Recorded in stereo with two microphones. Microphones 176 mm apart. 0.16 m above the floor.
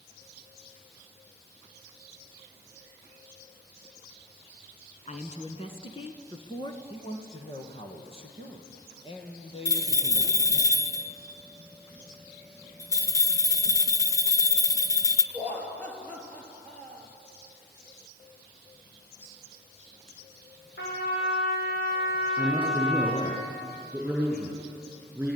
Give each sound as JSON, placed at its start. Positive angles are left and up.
{"t": 5.1, "sound": "a woman speaking", "side_deg": 40, "distance_m": 1.7}
{"t": 6.9, "sound": "a man speaking", "side_deg": 30, "distance_m": 4.0}
{"t": 9.7, "sound": "a bell", "side_deg": 20, "distance_m": 1.4}
{"t": 15.3, "sound": "laughter", "side_deg": 10, "distance_m": 2.5}
{"t": 20.8, "sound": "a trumpet", "side_deg": 85, "distance_m": 10.0}
{"t": 22.4, "sound": "a man speaking", "side_deg": -10, "distance_m": 7.0}